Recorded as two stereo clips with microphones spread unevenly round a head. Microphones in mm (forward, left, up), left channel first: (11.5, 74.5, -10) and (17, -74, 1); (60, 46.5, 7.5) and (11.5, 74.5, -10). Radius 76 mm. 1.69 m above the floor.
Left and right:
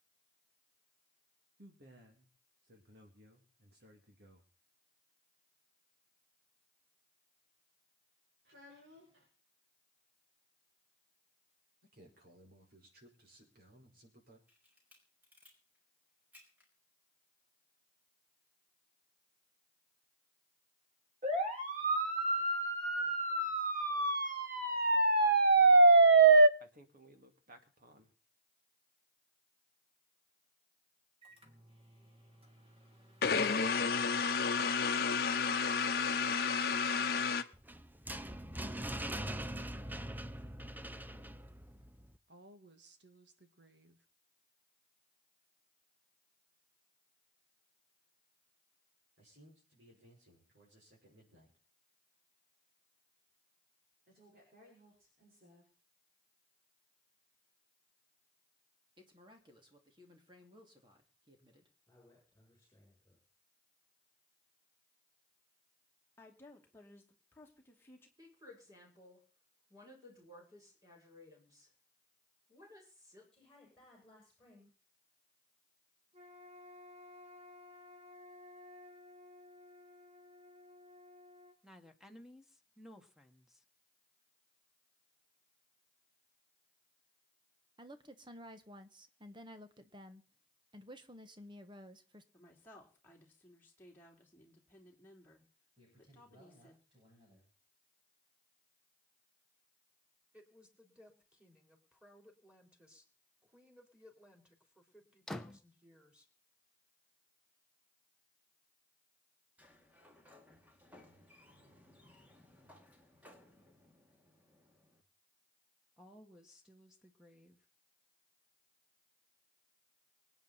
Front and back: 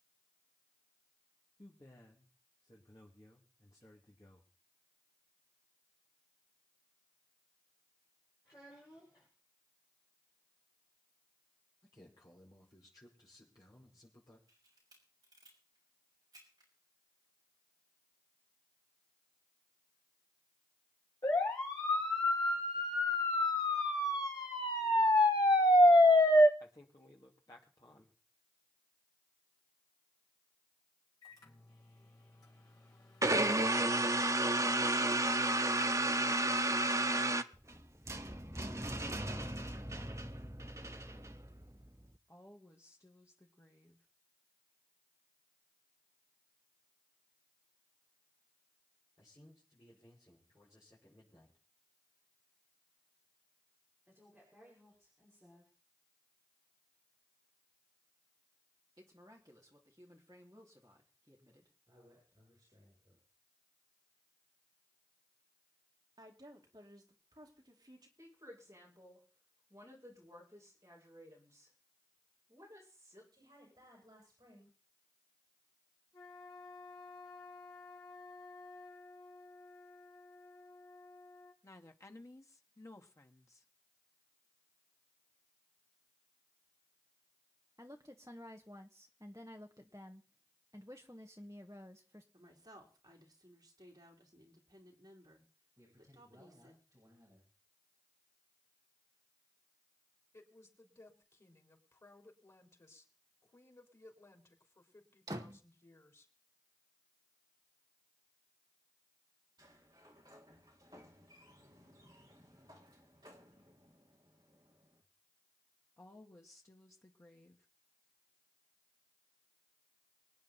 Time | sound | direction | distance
1.6 | a man speaking | 70° right | 2.5 m
8.4 | a child speaking | 90° right | 5 m
11.8 | a man speaking | 65° right | 5 m
14.5 | a camera shutter | 165° right | 4.5 m
21.2 | a siren | 45° right | 5 m
26.6 | a man speaking | 60° right | 2.5 m
31.2 | a microwave | 35° right | 3 m
33.2 | a blender | 125° left | 0.9 m
37.5 | a rattle | 155° right | 0.5 m
42.3 | a woman speaking | 90° right | 1.9 m
49.2 | a man speaking | 85° right | 6 m
54.1 | a woman speaking | 125° right | 6 m
59.0 | a woman speaking | 150° right | 2.5 m
61.9 | a man speaking | 165° left | 8 m
66.2 | a woman speaking | 170° left | 2.5 m
68.2 | a woman speaking | 155° right | 7 m
73.3 | a woman speaking | 175° left | 8 m
76.1 | a flute | 45° right | 5.5 m
81.6 | a woman speaking | straight ahead | 1.6 m
87.8 | a woman speaking | 145° right | 1.1 m
92.3 | a woman speaking | 170° left | 3.5 m
95.8 | a man speaking | 150° right | 9.5 m
100.3 | a woman speaking | 5° right | 4 m
105.3 | a door slam | 175° right | 0.8 m
109.6 | a sliding door | 165° right | 2 m
116.0 | a woman speaking | straight ahead | 1.4 m